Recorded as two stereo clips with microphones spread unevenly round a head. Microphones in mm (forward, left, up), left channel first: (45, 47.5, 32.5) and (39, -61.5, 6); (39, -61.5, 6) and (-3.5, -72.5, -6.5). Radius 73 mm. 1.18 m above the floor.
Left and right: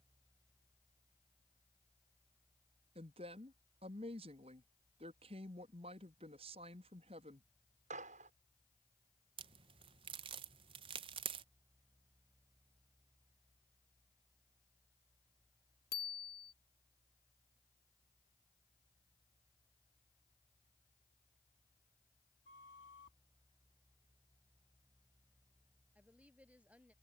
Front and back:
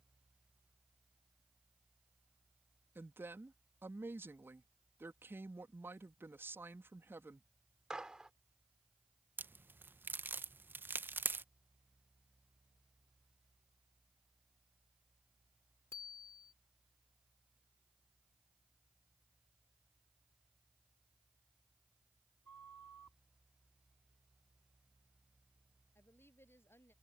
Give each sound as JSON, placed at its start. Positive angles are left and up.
{"t": 3.0, "sound": "a woman speaking", "azimuth_deg": -135}
{"t": 7.9, "sound": "a gunshot", "azimuth_deg": -90}
{"t": 9.4, "sound": "a crack", "azimuth_deg": -130}
{"t": 15.9, "sound": "a bicycle bell", "azimuth_deg": 60}
{"t": 22.4, "sound": "a flute", "azimuth_deg": 85}
{"t": 25.9, "sound": "a woman speaking", "azimuth_deg": -15}